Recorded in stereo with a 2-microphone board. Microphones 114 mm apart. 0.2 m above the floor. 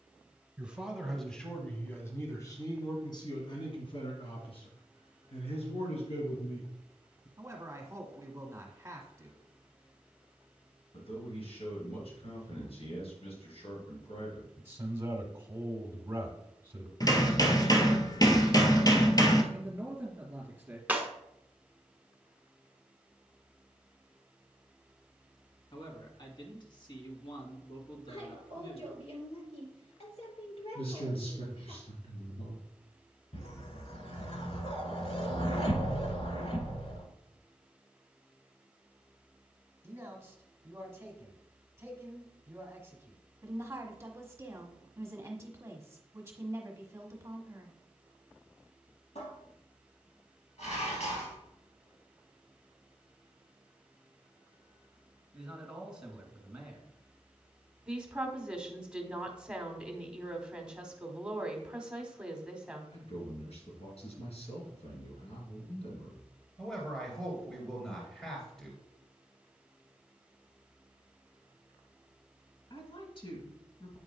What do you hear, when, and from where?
0.6 s a man speaking: 10° right (ahead or behind), 1.3 m; by 7.3 s 70° left (ahead or behind), 3.5 m
7.4 s a man speaking: 25° right (ahead or behind), 1.3 m
10.9 s a man speaking: 60° left (ahead or behind), 3 m
14.6 s a man speaking: 20° right (ahead or behind), 1.1 m
17.0 s hammering: 35° left (ahead or behind), 0.9 m
19.5 s a man speaking: 20° right (ahead or behind), 1.9 m
20.9 s breaking glass: 15° right (ahead or behind), 0.9 m
25.7 s a man speaking: 45° left (ahead or behind), 1.7 m
28.1 s a woman speaking: 60° left (ahead or behind), 3 m
30.8 s a man speaking: 65° left (ahead or behind), 3 m
33.3 s a whoosh: 60° left (ahead or behind), 1.1 m
39.8 s a man speaking: 20° right (ahead or behind), 1.4 m
43.4 s a woman speaking: 25° right (ahead or behind), 1.2 m
49.1 s a cupboard door: 80° left, 3 m
50.6 s dishes clattering: 75° left (ahead or behind), 3.5 m
55.3 s a man speaking: 10° right (ahead or behind), 1.9 m
57.9 s a woman speaking: 10° right (ahead or behind), 1.0 m
62.9 s a man speaking: 65° left (ahead or behind), 3.5 m
66.6 s a man speaking: 5° left (ahead or behind), 2 m
72.7 s a woman speaking: 50° left (ahead or behind), 1.9 m